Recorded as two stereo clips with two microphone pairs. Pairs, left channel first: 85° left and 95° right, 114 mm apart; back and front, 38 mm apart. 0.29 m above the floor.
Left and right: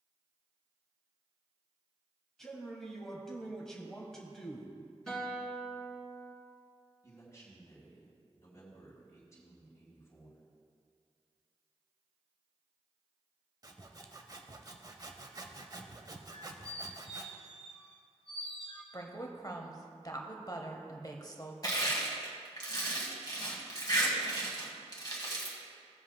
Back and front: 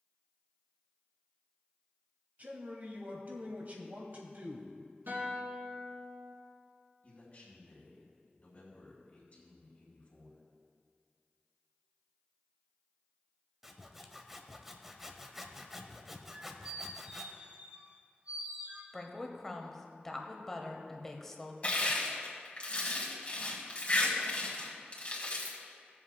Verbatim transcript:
Generally, you are doing what you want to do. Election Day, November eighteen eighty-four. Sprinkle with crumbs, dot with butter, and bake slowly.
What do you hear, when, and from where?
2.4 s a man speaking: straight ahead, 1.4 m
5.1 s a guitar: straight ahead, 3.5 m
7.0 s a man speaking: 145° left, 3 m
13.6 s sawing: 80° right, 0.7 m
16.3 s a squeak: 55° left, 1.5 m
18.9 s a woman speaking: 105° left, 1.0 m
21.6 s crushing: 135° left, 2 m